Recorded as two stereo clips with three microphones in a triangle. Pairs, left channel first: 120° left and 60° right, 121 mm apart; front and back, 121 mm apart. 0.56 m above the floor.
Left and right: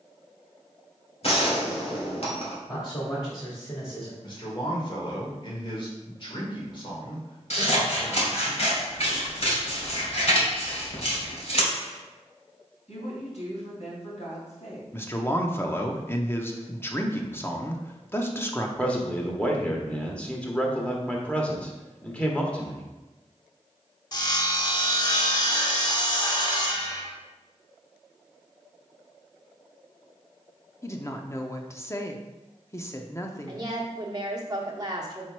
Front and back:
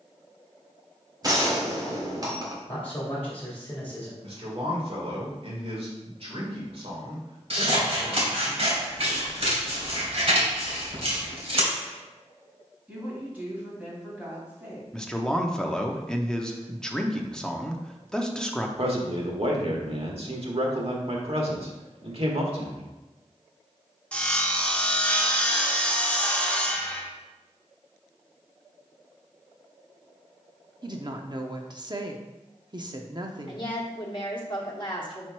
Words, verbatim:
Not so much as her cynicism. Mister Longfellow, in his drinking song, cannot prevent tears. Do what you do for them for God's sake. Mister Longfellow, in his drinking song, thus describes. Presently, the white-haired man seemed to recollect my presence and came up to me. He did not know what to say. He said nothing. And yet, when Mary spoke at last, her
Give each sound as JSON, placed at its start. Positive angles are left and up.
{"t": 1.2, "sound": "a gunshot", "azimuth_deg": 130, "distance_m": 2.0}
{"t": 2.7, "sound": "a man speaking", "azimuth_deg": 75, "distance_m": 2.5}
{"t": 4.2, "sound": "a man speaking", "azimuth_deg": 155, "distance_m": 2.5}
{"t": 7.5, "sound": "scissors", "azimuth_deg": 145, "distance_m": 2.5}
{"t": 12.9, "sound": "a woman speaking", "azimuth_deg": 100, "distance_m": 3.0}
{"t": 14.9, "sound": "a man speaking", "azimuth_deg": 75, "distance_m": 0.7}
{"t": 18.8, "sound": "a man speaking", "azimuth_deg": -160, "distance_m": 1.4}
{"t": 24.1, "sound": "sawing", "azimuth_deg": 75, "distance_m": 1.0}
{"t": 30.8, "sound": "a woman speaking", "azimuth_deg": 170, "distance_m": 0.7}
{"t": 33.5, "sound": "a woman speaking", "azimuth_deg": -20, "distance_m": 1.1}